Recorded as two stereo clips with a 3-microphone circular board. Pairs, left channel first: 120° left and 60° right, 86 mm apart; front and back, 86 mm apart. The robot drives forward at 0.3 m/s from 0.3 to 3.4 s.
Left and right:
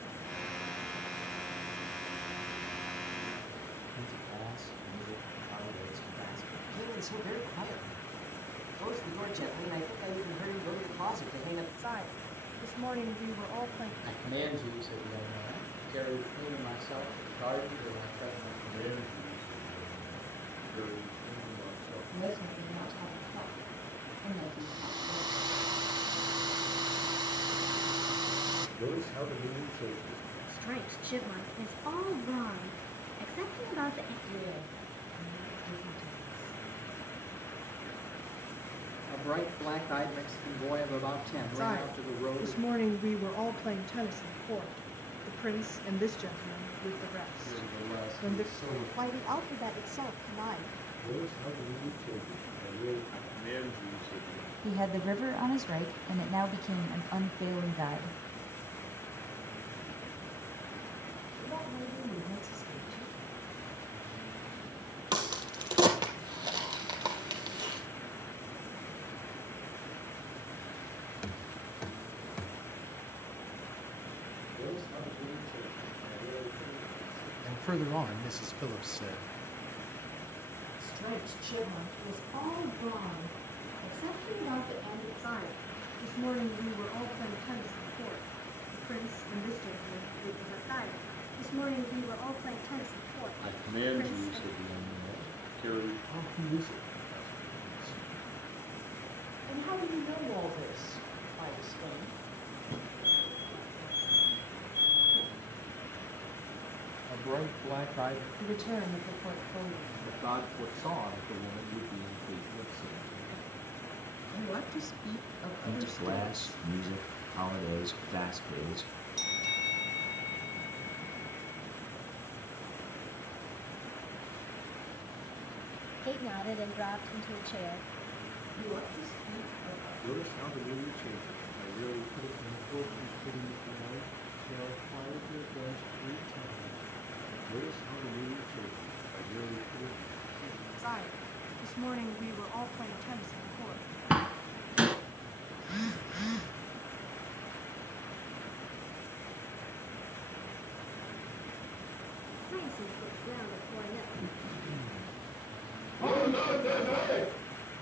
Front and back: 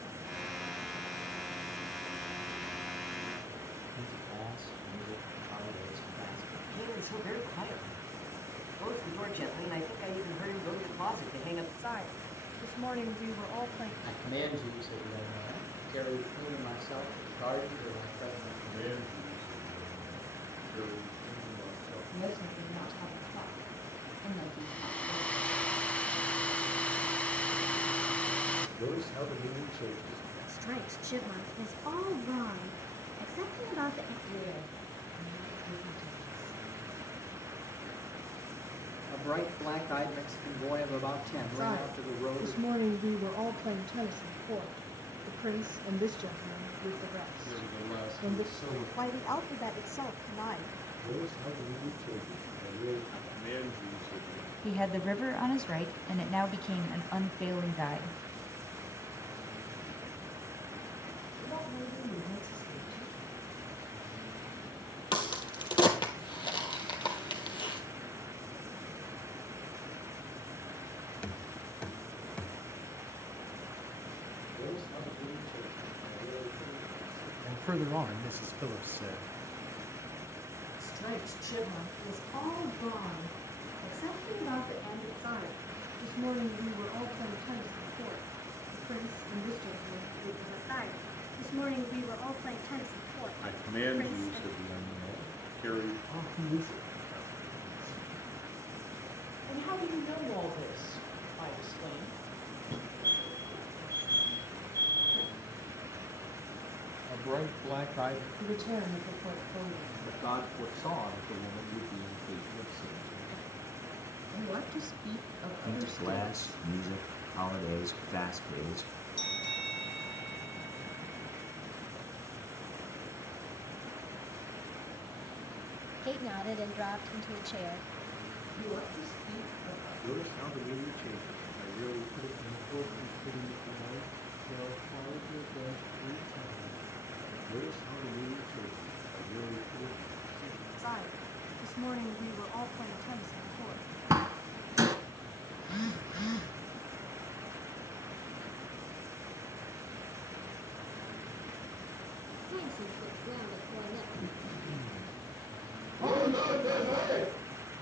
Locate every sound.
3.9 s a man speaking: 115° right, 6.5 m
6.6 s a man speaking: 55° right, 2 m
11.8 s a woman speaking: 45° right, 1.5 m
14.0 s a man speaking: 30° right, 4.5 m
18.4 s a man speaking: 105° right, 6 m
22.1 s a woman speaking: 25° right, 8.5 m
24.6 s a hair dryer: 70° right, 0.8 m
28.8 s a man speaking: straight ahead, 6 m
30.5 s a woman speaking: 130° right, 3 m
34.2 s a woman speaking: 40° right, 7.5 m
39.1 s a man speaking: 50° left, 3.5 m
41.5 s a woman speaking: 160° right, 3 m
47.4 s a man speaking: 10° right, 8 m
49.0 s a woman speaking: 40° right, 1.4 m
51.0 s a man speaking: 130° right, 6.5 m
53.1 s a man speaking: 50° left, 3.5 m
54.6 s a woman speaking: 75° right, 1.5 m
61.4 s a woman speaking: 25° left, 6.5 m
65.1 s a crack: 25° right, 2.5 m
71.2 s knocking: 55° left, 1.3 m
74.5 s a man speaking: 20° right, 7 m
77.4 s a man speaking: 140° right, 1.1 m
80.8 s a woman speaking: 45° right, 5.5 m
85.2 s a woman speaking: 175° right, 3 m
90.7 s a woman speaking: 60° left, 3 m
93.4 s a man speaking: 65° right, 3 m
96.1 s a man speaking: 65° right, 7.5 m
99.5 s a woman speaking: 25° right, 5.5 m
102.7 s a fire alarm: 120° right, 6 m
107.1 s a man speaking: 105° right, 1.3 m
108.4 s a woman speaking: 140° right, 7.5 m
110.0 s a man speaking: 20° right, 1.9 m
114.3 s a woman speaking: 160° left, 2.5 m
115.6 s a man speaking: 45° right, 2 m
119.2 s a bell: 25° left, 6 m
126.0 s a woman speaking: 95° left, 1.0 m
128.6 s a woman speaking: 5° right, 9 m
130.0 s a man speaking: 60° left, 2 m
132.4 s a man speaking: 25° left, 2.5 m
137.5 s a man speaking: 20° left, 2.5 m
140.8 s a woman speaking: 40° left, 2.0 m
144.1 s a door slam: 135° right, 1.9 m
145.5 s a phone buzzing: 30° left, 6 m
152.5 s a woman speaking: 175° right, 4 m
154.1 s throat clearing: 25° right, 3 m
156.0 s a shout: 175° right, 1.9 m